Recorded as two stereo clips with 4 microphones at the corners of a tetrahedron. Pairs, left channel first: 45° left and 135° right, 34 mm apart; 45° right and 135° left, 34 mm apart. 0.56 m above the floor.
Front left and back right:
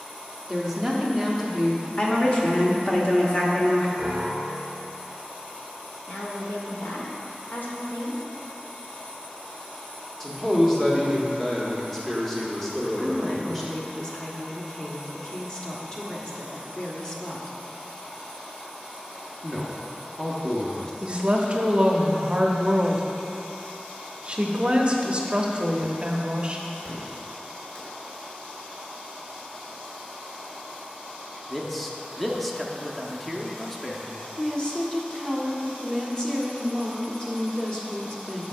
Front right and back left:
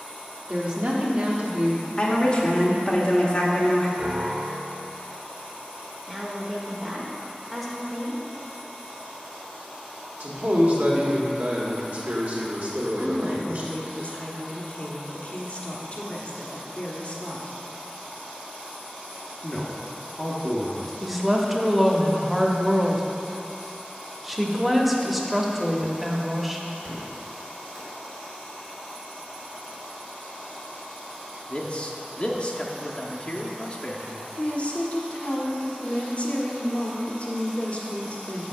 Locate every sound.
0.5 s a woman speaking: 145° left, 1.1 m; by 1.9 s 125° left, 1.7 m
2.0 s a woman speaking: 5° left, 1.2 m
4.0 s a piano: 175° left, 1.4 m
6.1 s a woman speaking: 50° left, 1.3 m
10.2 s a man speaking: 130° left, 1.5 m
13.0 s a woman speaking: 10° right, 1.2 m
19.4 s a man speaking: 15° left, 0.7 m
21.0 s a woman speaking: 140° right, 0.8 m
26.9 s an explosion: 100° left, 2.5 m
31.5 s a man speaking: 35° right, 0.7 m
34.4 s a woman speaking: 15° right, 1.3 m